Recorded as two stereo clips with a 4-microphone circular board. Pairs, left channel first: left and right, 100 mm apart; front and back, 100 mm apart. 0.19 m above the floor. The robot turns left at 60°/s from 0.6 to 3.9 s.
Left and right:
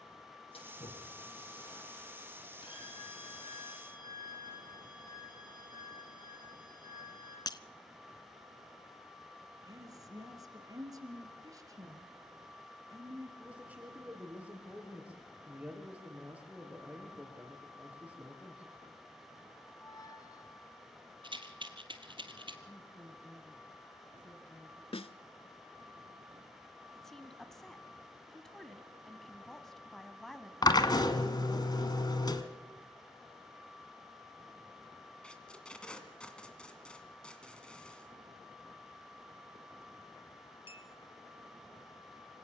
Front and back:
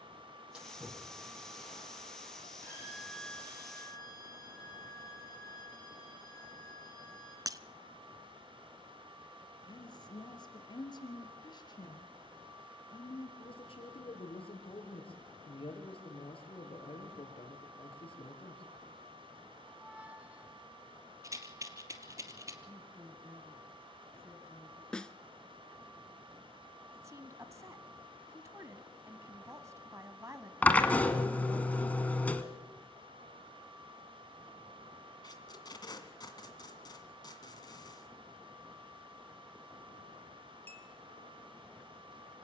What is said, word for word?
Yes, yes, but answering your question, I mean, He was appreciating that they listened forward. Never was the master of the army program that actually slaughtered. Oh God, Abby, so bad. Seemed upset, contorted, and convulsed by a violent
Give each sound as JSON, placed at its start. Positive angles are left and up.
{"t": 0.5, "sound": "a splash", "azimuth_deg": 100, "distance_m": 8.0}
{"t": 2.6, "sound": "a violin", "azimuth_deg": 120, "distance_m": 6.0}
{"t": 7.5, "sound": "breaking glass", "azimuth_deg": 130, "distance_m": 0.6}
{"t": 9.6, "sound": "a woman speaking", "azimuth_deg": -40, "distance_m": 3.0}
{"t": 13.4, "sound": "a man speaking", "azimuth_deg": -15, "distance_m": 5.0}
{"t": 19.6, "sound": "a squeak", "azimuth_deg": 110, "distance_m": 0.7}
{"t": 21.2, "sound": "a rattle", "azimuth_deg": -125, "distance_m": 1.8}
{"t": 22.7, "sound": "a woman speaking", "azimuth_deg": 140, "distance_m": 1.2}
{"t": 24.9, "sound": "a snare drum", "azimuth_deg": 80, "distance_m": 0.7}
{"t": 26.9, "sound": "a woman speaking", "azimuth_deg": 175, "distance_m": 1.2}
{"t": 30.6, "sound": "a drill", "azimuth_deg": 70, "distance_m": 1.5}
{"t": 35.2, "sound": "tape being pulled", "azimuth_deg": 15, "distance_m": 2.0}
{"t": 40.7, "sound": "a clink", "azimuth_deg": 70, "distance_m": 2.5}